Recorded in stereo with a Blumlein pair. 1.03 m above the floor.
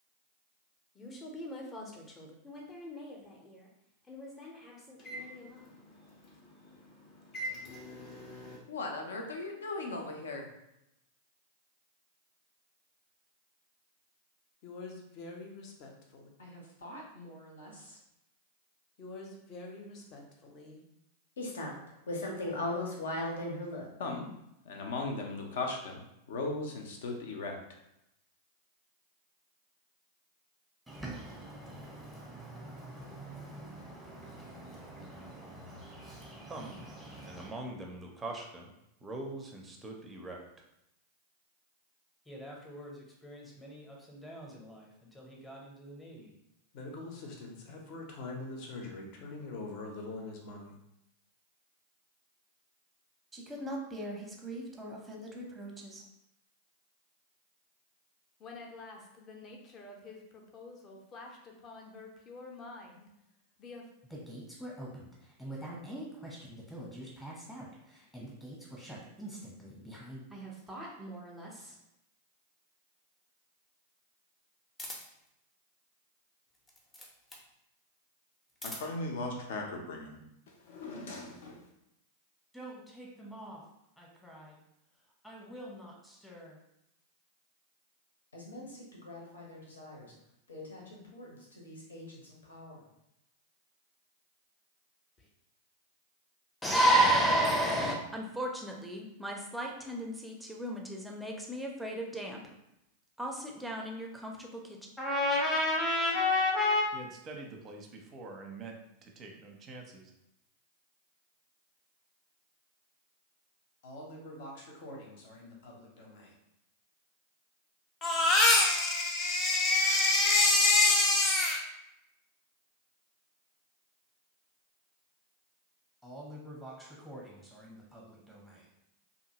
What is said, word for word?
You shall be my foster children. He went there in May of that year, and was then absent nearly a month. What on earth are you doing over here? Yours very respectfully. I have thought, more or less. Yours very respectfully. She stopped, with something almost wild in her look. Some, and among them Lukashka, rose and stood erect. Some, and among them Lukashka, rose and stood erect. He had afterwards experienced many ups and downs in life until he got into the Navy. Medical assistants had for a time in the surgery, turning it over a little in his mind. She could not bear his grieved or offended reproaches. When at last the nature of his proposal flashed upon her pure mind, the... The gates were opened, and without any question the villagers passed out, and the gates were shut instantly behind... I have thought, more or less. I finally lost track of Brigham. Don't take them off, I cried. I will not stir. As men seek to gratify their desires, they attach importance to these agents of power. Unfortunately, my slight tendency to rheumatism makes me afraid of damp. I'll sit down in your comfortable kitchen. He had studied the place before and meant to take no chances. All LibriVox recordings are in the public domain. All LibriVox recordings are in the public domain.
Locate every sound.
0.9 s a woman speaking: 20° left, 0.7 m
2.4 s a woman speaking: 15° left, 0.6 m
5.0 s a microwave: 35° left, 0.8 m
8.7 s a woman speaking: 65° left, 0.5 m
14.6 s a woman speaking: 45° left, 0.6 m
16.4 s a woman speaking: 70° left, 0.9 m
19.0 s a woman speaking: 35° left, 0.7 m
21.4 s a woman speaking: 65° left, 0.7 m
24.0 s a man speaking: 55° left, 0.5 m
30.9 s a bird: 5° left, 0.9 m
36.5 s a man speaking: 10° right, 0.5 m
42.2 s a man speaking: 10° left, 0.8 m
46.7 s a man speaking: 45° left, 0.7 m
53.3 s a woman speaking: 10° right, 0.6 m
58.4 s a woman speaking: 30° left, 0.6 m
64.0 s a man speaking: 10° left, 0.9 m
70.3 s a woman speaking: 5° right, 0.8 m
74.8 s a camera shutter: 15° left, 0.6 m
78.6 s a man speaking: 55° left, 0.6 m
80.5 s a drawer: 55° left, 0.5 m
82.5 s a woman speaking: 5° left, 0.9 m
88.3 s a woman speaking: 70° left, 0.8 m
95.2 s whispering: 25° left, 0.8 m
96.6 s a shout: 5° left, 0.6 m
98.1 s a woman speaking: straight ahead, 0.5 m
105.0 s a trumpet: 15° left, 0.9 m
106.9 s a man speaking: 30° right, 0.6 m
113.8 s a man speaking: 50° left, 0.8 m
118.0 s a baby crying: 30° left, 0.5 m
126.0 s a man speaking: 15° left, 0.9 m